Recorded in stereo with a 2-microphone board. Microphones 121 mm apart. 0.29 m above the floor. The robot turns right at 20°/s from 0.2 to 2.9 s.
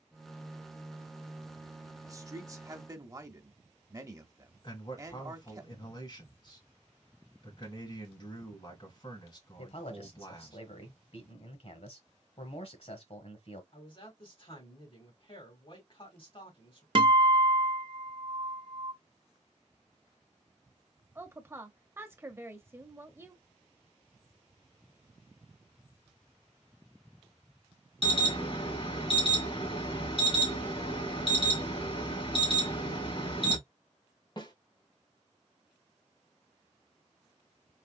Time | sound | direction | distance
2.1 | a man speaking | 30° right (ahead or behind) | 1.0 m
4.6 | a man speaking | 40° left (ahead or behind) | 2.5 m
9.6 | a man speaking | 55° left (ahead or behind) | 1.7 m
13.7 | a man speaking | 50° left (ahead or behind) | 2.5 m
16.9 | a guitar | 45° right (ahead or behind) | 0.7 m
21.1 | a woman speaking | 20° right (ahead or behind) | 1.0 m
28.0 | an alarm | 50° left (ahead or behind) | 2.5 m
34.4 | a snare drum | 40° left (ahead or behind) | 3 m